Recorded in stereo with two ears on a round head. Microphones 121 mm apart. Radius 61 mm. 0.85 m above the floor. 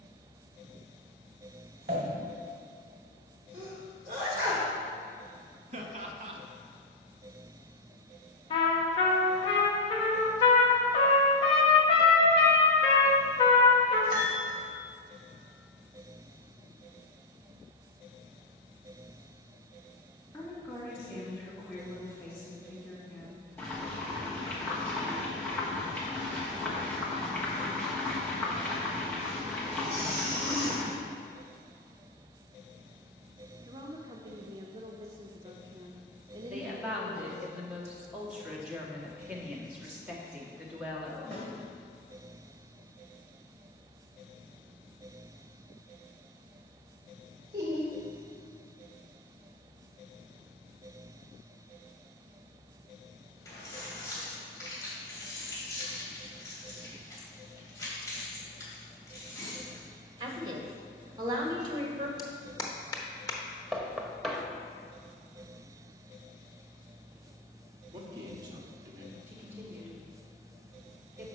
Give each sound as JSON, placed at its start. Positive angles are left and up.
{"t": 1.9, "sound": "a pop", "side_deg": -45, "distance_m": 1.6}
{"t": 3.5, "sound": "a sneeze", "side_deg": -30, "distance_m": 2.5}
{"t": 5.7, "sound": "laughter", "side_deg": -50, "distance_m": 0.9}
{"t": 8.5, "sound": "a trumpet", "side_deg": 40, "distance_m": 1.3}
{"t": 14.1, "sound": "a chime", "side_deg": 35, "distance_m": 1.8}
{"t": 20.3, "sound": "a woman speaking", "side_deg": 25, "distance_m": 2.0}
{"t": 23.6, "sound": "boiling", "side_deg": 10, "distance_m": 1.2}
{"t": 29.9, "sound": "a zipper", "side_deg": -15, "distance_m": 2.0}
{"t": 33.7, "sound": "a woman speaking", "side_deg": -30, "distance_m": 0.6}
{"t": 36.5, "sound": "a woman speaking", "side_deg": -10, "distance_m": 1.3}
{"t": 41.3, "sound": "a snare drum", "side_deg": -45, "distance_m": 2.0}
{"t": 47.5, "sound": "laughter", "side_deg": -35, "distance_m": 2.0}
{"t": 53.5, "sound": "keys jangling", "side_deg": 25, "distance_m": 2.5}
{"t": 60.2, "sound": "a woman speaking", "side_deg": -35, "distance_m": 1.3}
{"t": 62.2, "sound": "a clap", "side_deg": 25, "distance_m": 0.9}
{"t": 63.7, "sound": "knocking", "side_deg": 0, "distance_m": 0.7}
{"t": 67.9, "sound": "a man speaking", "side_deg": -30, "distance_m": 1.2}
{"t": 69.3, "sound": "a woman speaking", "side_deg": -20, "distance_m": 2.0}